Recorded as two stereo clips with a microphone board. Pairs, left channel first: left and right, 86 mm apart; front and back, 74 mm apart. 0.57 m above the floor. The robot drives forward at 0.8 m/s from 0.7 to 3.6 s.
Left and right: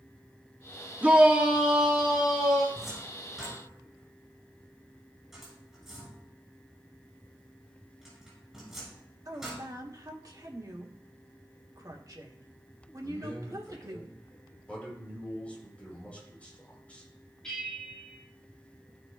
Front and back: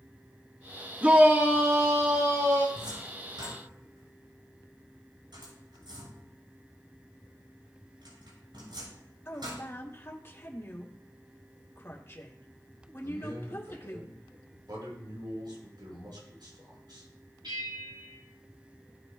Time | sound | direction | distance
1.0 | a shout | 135° right | 1.2 m
2.8 | a cupboard door | 175° right | 6 m
9.2 | a woman speaking | 50° right | 2.5 m
13.0 | a man speaking | 165° left | 6 m
17.4 | a bell | 170° left | 4.5 m